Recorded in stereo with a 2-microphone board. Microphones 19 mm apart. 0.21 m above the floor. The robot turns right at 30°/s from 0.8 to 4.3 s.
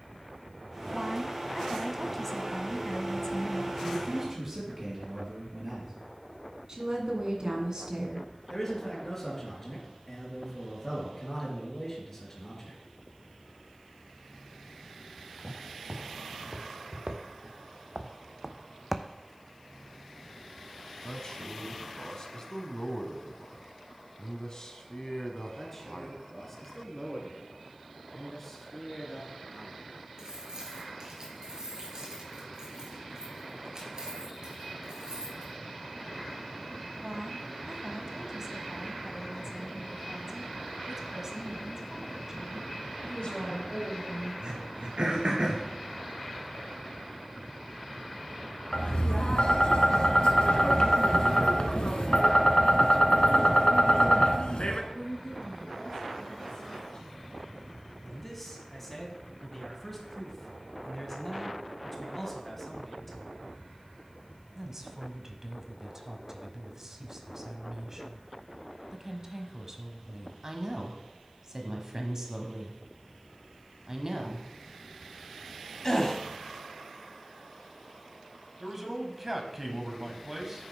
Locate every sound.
0.9 s a woman speaking: 25° right, 1.3 m; by 3.7 s 60° left, 1.3 m
3.8 s a man speaking: 25° right (ahead or behind), 5 m; by 5.9 s 10° right (ahead or behind), 5 m
6.7 s a woman speaking: 40° right (ahead or behind), 2.5 m
8.5 s a man speaking: 25° left (ahead or behind), 4 m
15.4 s footsteps: 75° right (ahead or behind), 2.5 m; by 19.1 s 5° left (ahead or behind), 0.7 m
21.0 s a man speaking: 40° left (ahead or behind), 1.5 m
25.6 s a man speaking: 15° left (ahead or behind), 3 m
30.2 s keys jangling: 35° right (ahead or behind), 3.5 m
37.0 s a woman speaking: 25° right (ahead or behind), 1.4 m
43.0 s a woman speaking: 70° left (ahead or behind), 4.5 m
44.4 s throat clearing: 60° right (ahead or behind), 2.5 m
48.7 s tapping: 65° left (ahead or behind), 1.0 m
54.9 s a woman speaking: 65° left (ahead or behind), 2 m
58.1 s a man speaking: 10° left (ahead or behind), 2 m
64.5 s a woman speaking: 25° right (ahead or behind), 1.1 m
70.4 s a woman speaking: 30° right (ahead or behind), 1.2 m
75.8 s a gasp: 25° left (ahead or behind), 1.6 m
78.6 s a man speaking: 10° right (ahead or behind), 1.5 m